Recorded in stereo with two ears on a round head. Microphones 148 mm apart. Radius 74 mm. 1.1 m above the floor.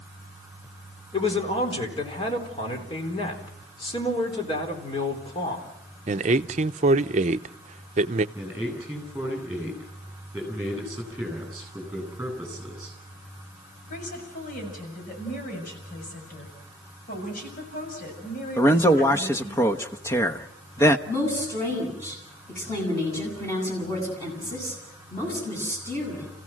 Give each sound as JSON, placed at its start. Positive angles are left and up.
{"t": 1.1, "sound": "a man speaking", "side_deg": 35, "distance_m": 4.0}
{"t": 6.1, "sound": "a man speaking", "side_deg": -45, "distance_m": 0.7}
{"t": 8.3, "sound": "a man speaking", "side_deg": -10, "distance_m": 9.0}
{"t": 13.9, "sound": "a woman speaking", "side_deg": 50, "distance_m": 7.0}
{"t": 18.6, "sound": "a man speaking", "side_deg": 15, "distance_m": 1.1}
{"t": 21.1, "sound": "a woman speaking", "side_deg": 15, "distance_m": 9.5}